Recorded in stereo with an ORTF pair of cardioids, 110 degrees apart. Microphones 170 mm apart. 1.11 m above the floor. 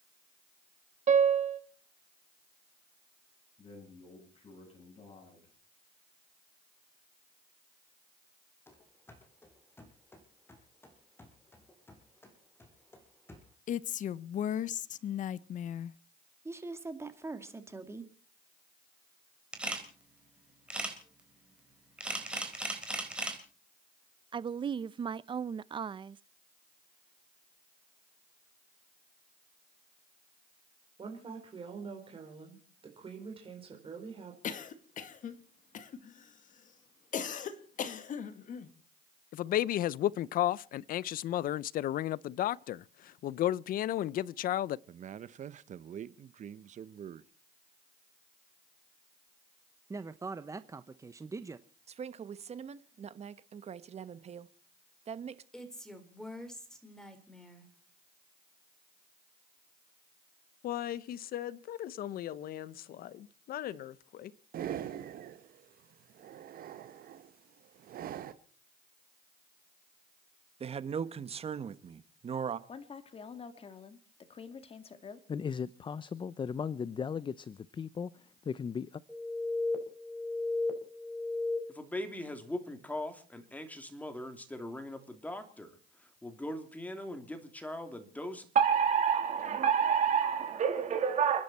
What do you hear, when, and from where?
1.1 s a piano: 45° right, 2 m
3.6 s a man speaking: 35° left, 9.5 m
8.7 s running footsteps: 15° left, 4 m
13.7 s a woman speaking: 50° left, 0.6 m
16.4 s a woman speaking: 15° right, 2 m
19.5 s a camera shutter: 5° right, 4.5 m
24.3 s a woman speaking: 30° right, 0.6 m
31.0 s a woman speaking: 35° right, 4 m
34.4 s a cough: 50° left, 2 m
39.3 s a man speaking: 55° left, 0.5 m
44.9 s a man speaking: 45° right, 1.0 m
49.9 s a man speaking: 20° right, 0.8 m
51.9 s a woman speaking: 40° right, 1.2 m
55.5 s a woman speaking: 5° left, 4.5 m
60.6 s a woman speaking: 65° left, 0.9 m
64.5 s breathing: 60° right, 1.3 m
70.6 s a man speaking: 35° right, 1.2 m
72.7 s a woman speaking: 35° left, 2 m
75.3 s a man speaking: 30° left, 0.6 m
79.1 s an alarm: 5° right, 5.5 m
81.7 s a man speaking: 10° left, 3 m
88.5 s a fire alarm: 50° right, 3.5 m